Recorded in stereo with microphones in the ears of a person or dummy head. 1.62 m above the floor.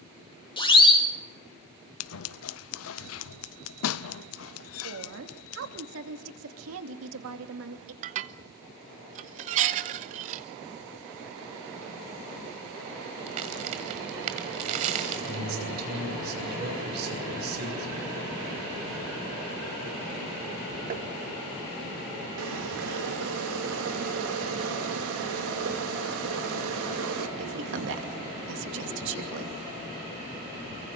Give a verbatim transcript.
Or, how can seven sticks of candy be divided among eight? Instantaneous errors of the season. If we come back, I suggested cheerfully.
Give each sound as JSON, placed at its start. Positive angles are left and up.
{"t": 0.6, "sound": "a siren", "side_deg": 30, "distance_m": 2.5}
{"t": 2.0, "sound": "scissors", "side_deg": 80, "distance_m": 0.6}
{"t": 4.8, "sound": "a woman speaking", "side_deg": -75, "distance_m": 2.0}
{"t": 8.0, "sound": "dishes clattering", "side_deg": -40, "distance_m": 0.8}
{"t": 13.3, "sound": "a crack", "side_deg": -30, "distance_m": 1.6}
{"t": 15.2, "sound": "a man speaking", "side_deg": -55, "distance_m": 7.5}
{"t": 20.9, "sound": "tapping", "side_deg": -40, "distance_m": 1.2}
{"t": 22.4, "sound": "boiling", "side_deg": -75, "distance_m": 2.0}
{"t": 27.4, "sound": "a woman speaking", "side_deg": -65, "distance_m": 2.5}